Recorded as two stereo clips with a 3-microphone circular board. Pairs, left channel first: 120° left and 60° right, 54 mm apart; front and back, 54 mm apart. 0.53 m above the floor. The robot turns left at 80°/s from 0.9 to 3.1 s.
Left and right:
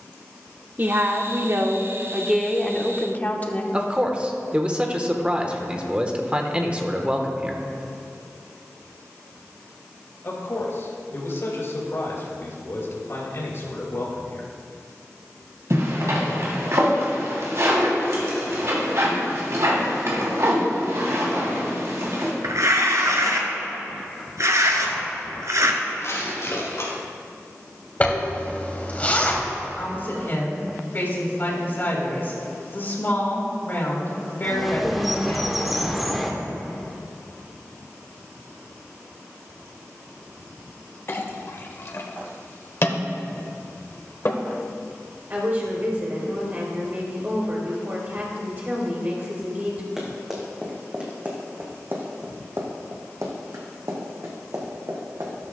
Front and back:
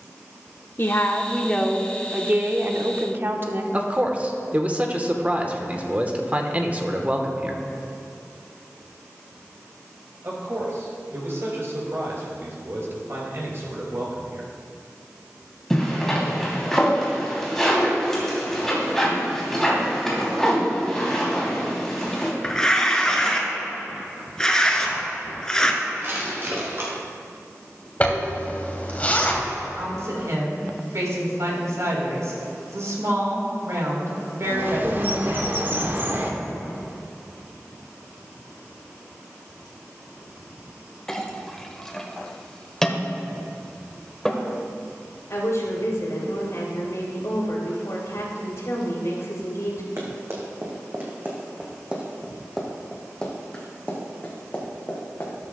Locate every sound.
0.8 s a woman speaking: 20° right, 0.9 m; by 3.6 s 165° left, 0.9 m
3.7 s a man speaking: 120° right, 1.1 m
10.2 s a man speaking: 155° left, 3 m
15.7 s a zipper: 80° right, 3 m
22.4 s tearing paper: 75° right, 1.3 m
26.0 s crushing: 145° left, 3.5 m
28.0 s a zipper: 60° left, 1.5 m
29.8 s a woman speaking: 170° left, 3 m
34.4 s a bird: 145° right, 0.9 m
41.1 s a clink: 80° left, 1.0 m
45.3 s a woman speaking: 5° right, 3 m
50.0 s running footsteps: 140° right, 2.5 m; by 55.3 s 45° right, 3 m